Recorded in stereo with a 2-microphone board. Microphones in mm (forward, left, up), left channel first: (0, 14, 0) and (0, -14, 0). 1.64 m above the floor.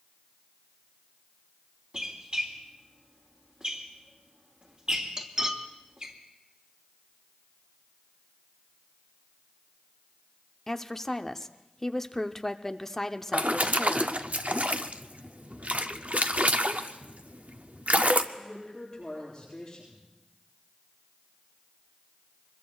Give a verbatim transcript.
As for Silas, he was proved to have been beside himself with terror. To our illustration,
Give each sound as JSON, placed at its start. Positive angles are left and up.
{"t": 1.9, "sound": "a squeak", "side_deg": -35, "distance_m": 2.0}
{"t": 5.2, "sound": "cutlery clinking", "side_deg": -25, "distance_m": 1.1}
{"t": 10.7, "sound": "a woman speaking", "side_deg": 15, "distance_m": 0.7}
{"t": 13.3, "sound": "a splash", "side_deg": -65, "distance_m": 0.5}
{"t": 18.4, "sound": "a man speaking", "side_deg": 20, "distance_m": 7.5}